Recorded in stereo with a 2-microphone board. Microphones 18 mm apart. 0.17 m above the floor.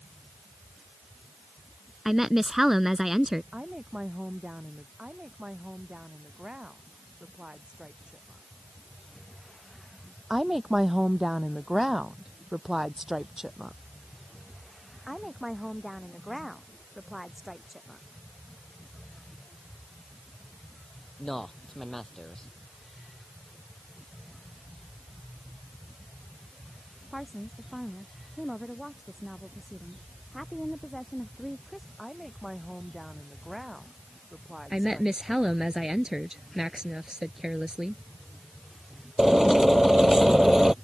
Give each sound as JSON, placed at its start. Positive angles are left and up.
{"t": 2.0, "sound": "a woman speaking", "side_deg": -20}
{"t": 3.5, "sound": "a woman speaking", "side_deg": -65}
{"t": 5.0, "sound": "a woman speaking", "side_deg": -75}
{"t": 10.3, "sound": "a woman speaking", "side_deg": -35}
{"t": 15.1, "sound": "a woman speaking", "side_deg": -20}
{"t": 21.2, "sound": "a man speaking", "side_deg": 40}
{"t": 27.1, "sound": "a woman speaking", "side_deg": 0}
{"t": 32.0, "sound": "a woman speaking", "side_deg": -15}
{"t": 34.7, "sound": "a woman speaking", "side_deg": -45}
{"t": 39.2, "sound": "a drill", "side_deg": -40}